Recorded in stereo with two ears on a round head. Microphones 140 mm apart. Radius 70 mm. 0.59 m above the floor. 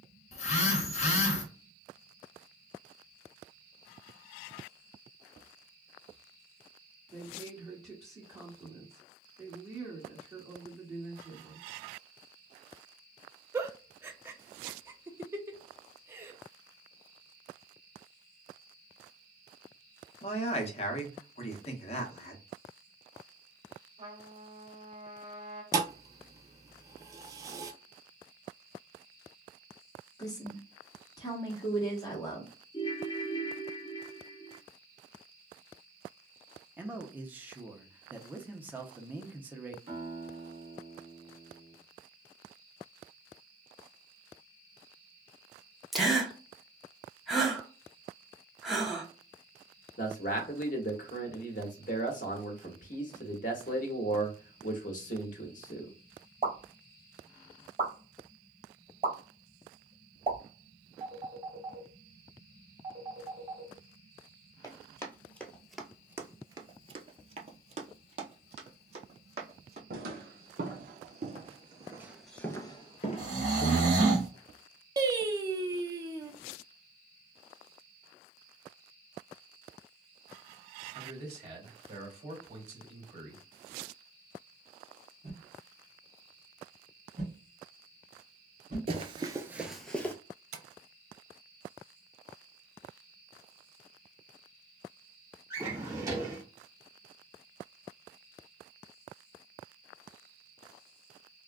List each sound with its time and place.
0.3 s a phone buzzing: 45° left (ahead or behind), 0.7 m
7.1 s a woman speaking: 20° right (ahead or behind), 1.6 m
13.5 s a giggle: 15° right (ahead or behind), 0.5 m
20.2 s a man speaking: 40° left (ahead or behind), 0.8 m
24.0 s a trumpet: 35° right (ahead or behind), 2 m
25.7 s a thud: 25° right (ahead or behind), 0.6 m
30.2 s a woman speaking: 25° left (ahead or behind), 1.2 m
32.7 s a ringtone: 30° left (ahead or behind), 0.6 m
36.8 s a man speaking: 10° right (ahead or behind), 0.6 m
39.9 s a guitar: 50° right (ahead or behind), 1.8 m
45.9 s a gasp: centre (ahead or behind), 0.9 m
50.0 s a man speaking: 55° left (ahead or behind), 1.1 m
56.4 s a pop: 40° right (ahead or behind), 2.5 m
61.0 s a phone ringing: 35° right (ahead or behind), 1.7 m
64.6 s running footsteps: 20° left (ahead or behind), 1.0 m; by 69.8 s 45° right (ahead or behind), 1.9 m
69.9 s footsteps: 65° right (ahead or behind), 1.7 m; by 73.9 s 60° left (ahead or behind), 1.3 m
73.2 s snoring: 25° right (ahead or behind), 1.7 m
75.0 s singing: 25° right (ahead or behind), 0.7 m
80.9 s a man speaking: 50° right (ahead or behind), 2.5 m
85.2 s a whoosh: 50° right (ahead or behind), 1.8 m
88.9 s running footsteps: 40° right (ahead or behind), 0.7 m; by 90.2 s 15° left (ahead or behind), 0.8 m
90.5 s tapping: 50° right (ahead or behind), 0.6 m
95.5 s a drawer: 20° right (ahead or behind), 1.7 m